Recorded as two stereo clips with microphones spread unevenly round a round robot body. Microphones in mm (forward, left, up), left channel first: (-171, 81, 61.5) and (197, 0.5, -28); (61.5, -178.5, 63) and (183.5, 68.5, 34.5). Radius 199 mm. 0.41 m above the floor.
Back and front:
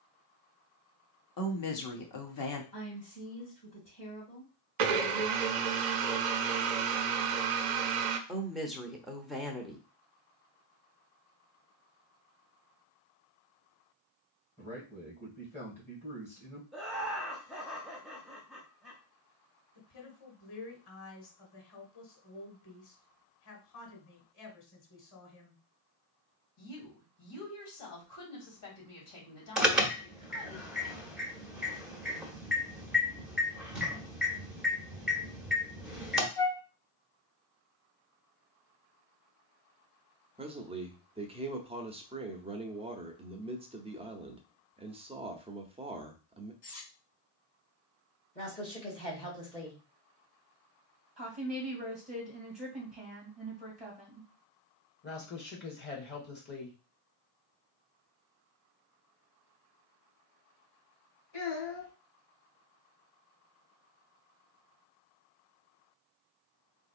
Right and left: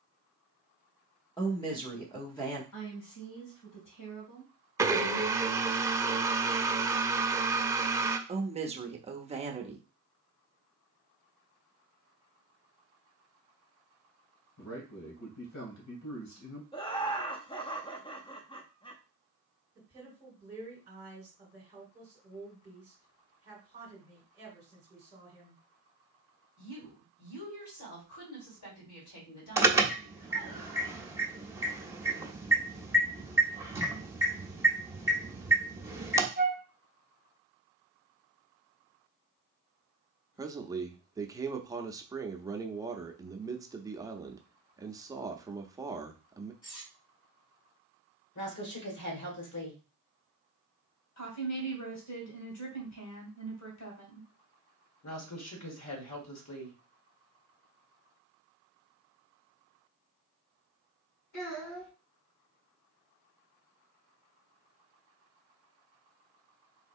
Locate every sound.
1.4 s a woman speaking: 170° left, 1.3 m
2.7 s a woman speaking: 115° right, 2.5 m
4.8 s a blender: 20° right, 0.8 m
8.3 s a woman speaking: 50° left, 0.9 m
14.6 s a man speaking: 100° right, 2.5 m
16.7 s laughter: 60° right, 0.9 m
19.8 s a woman speaking: 130° left, 1.8 m
26.6 s a woman speaking: 135° right, 3 m
29.6 s an alarm: 25° left, 1.3 m
36.4 s a flute: 70° left, 0.8 m
40.4 s a man speaking: 10° left, 0.8 m
46.6 s cutlery clinking: 140° right, 1.9 m
48.4 s a woman speaking: 110° right, 2 m
51.2 s a woman speaking: 95° right, 2 m
55.0 s a woman speaking: 125° right, 1.5 m
61.3 s a child speaking: 140° right, 2.5 m